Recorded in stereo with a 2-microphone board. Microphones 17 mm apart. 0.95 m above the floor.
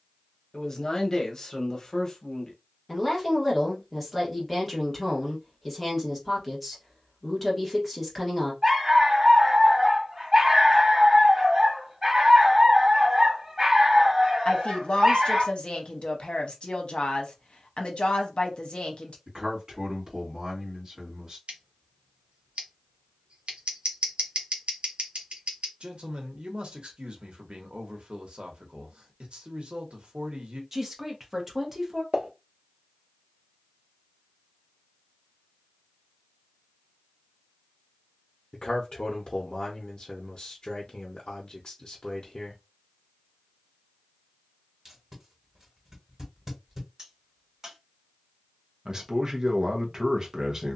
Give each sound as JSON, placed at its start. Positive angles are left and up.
{"t": 0.5, "sound": "a man speaking", "side_deg": 35, "distance_m": 1.0}
{"t": 2.9, "sound": "a woman speaking", "side_deg": 5, "distance_m": 1.3}
{"t": 8.6, "sound": "a dog barking", "side_deg": -30, "distance_m": 1.8}
{"t": 14.4, "sound": "a woman speaking", "side_deg": 65, "distance_m": 0.8}
{"t": 19.3, "sound": "a man speaking", "side_deg": -35, "distance_m": 1.8}
{"t": 21.5, "sound": "scissors", "side_deg": -75, "distance_m": 0.9}
{"t": 25.8, "sound": "a man speaking", "side_deg": -65, "distance_m": 0.9}
{"t": 30.7, "sound": "a woman speaking", "side_deg": -20, "distance_m": 0.9}
{"t": 32.1, "sound": "a pop", "side_deg": -70, "distance_m": 0.9}
{"t": 38.5, "sound": "a man speaking", "side_deg": 40, "distance_m": 0.7}
{"t": 44.9, "sound": "tape being pulled", "side_deg": -20, "distance_m": 1.8}
{"t": 47.0, "sound": "a crack", "side_deg": -30, "distance_m": 1.8}
{"t": 48.9, "sound": "a man speaking", "side_deg": -35, "distance_m": 0.7}